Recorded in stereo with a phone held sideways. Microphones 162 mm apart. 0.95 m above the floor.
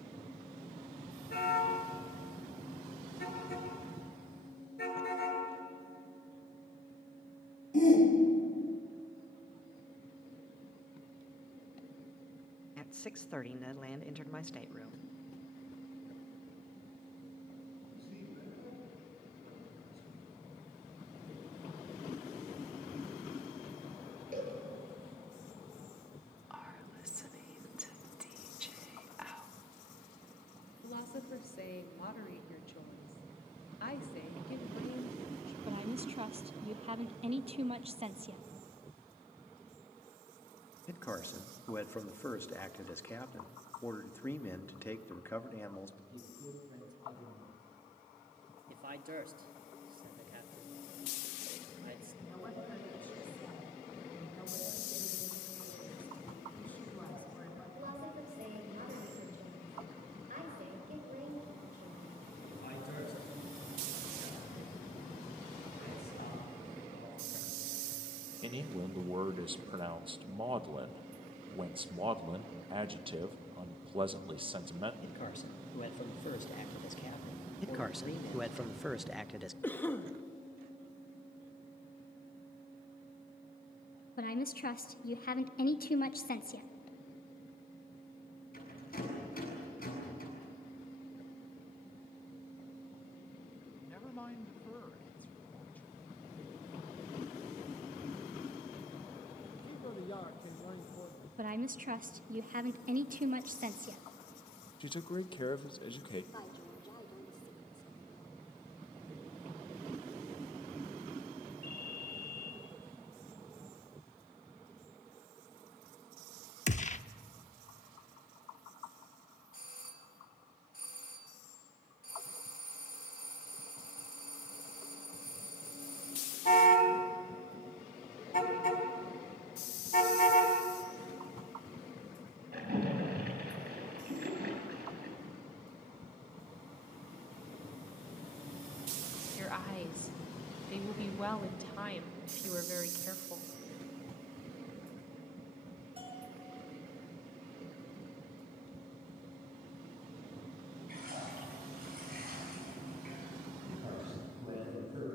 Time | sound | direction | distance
1.3 | a car horn | 80° left | 6.5 m
7.7 | a shout | 50° left (ahead or behind) | 1.4 m
12.8 | a man speaking | 5° left (ahead or behind) | 0.6 m
17.9 | a man speaking | 85° right | 9.5 m
24.3 | a cowbell | 55° right (ahead or behind) | 8 m
26.5 | whispering | 5° right (ahead or behind) | 1.9 m
30.8 | a woman speaking | 75° left (ahead or behind) | 1.6 m
35.6 | a woman speaking | 40° right (ahead or behind) | 0.7 m
40.9 | a man speaking | 15° left (ahead or behind) | 1.5 m
46.1 | a man speaking | 25° right (ahead or behind) | 5.5 m
48.7 | a man speaking | 65° right (ahead or behind) | 1.3 m
52.2 | a woman speaking | 10° left (ahead or behind) | 9 m
57.8 | a woman speaking | 60° right (ahead or behind) | 3 m
62.5 | a man speaking | 80° left | 8 m
68.4 | a man speaking | 35° right (ahead or behind) | 1.0 m
75.0 | a man speaking | 50° left (ahead or behind) | 1.8 m
77.6 | a man speaking | centre (ahead or behind) | 0.7 m
79.6 | a cough | 10° left (ahead or behind) | 1.3 m
84.2 | a woman speaking | 65° left (ahead or behind) | 1.0 m
88.5 | a rattle | 65° left (ahead or behind) | 7.5 m
93.8 | a woman speaking | 10° left (ahead or behind) | 1.4 m
99.5 | a man speaking | 30° left (ahead or behind) | 1.0 m
101.4 | a woman speaking | 60° right (ahead or behind) | 0.9 m
104.8 | a man speaking | 30° left (ahead or behind) | 0.7 m
106.3 | a woman speaking | 25° left (ahead or behind) | 3 m
111.6 | a ringtone | 85° left | 4 m
116.7 | a gunshot | 50° left (ahead or behind) | 0.6 m
119.5 | a doorbell | 60° left (ahead or behind) | 4 m
126.5 | a car horn | 55° left (ahead or behind) | 4 m
132.5 | a splash | 85° right | 4.5 m
139.4 | a woman speaking | 10° left (ahead or behind) | 1.4 m
146.0 | a bell | 35° right (ahead or behind) | 8 m
150.9 | a splash | 65° right (ahead or behind) | 9 m
153.6 | a man speaking | 35° right (ahead or behind) | 7.5 m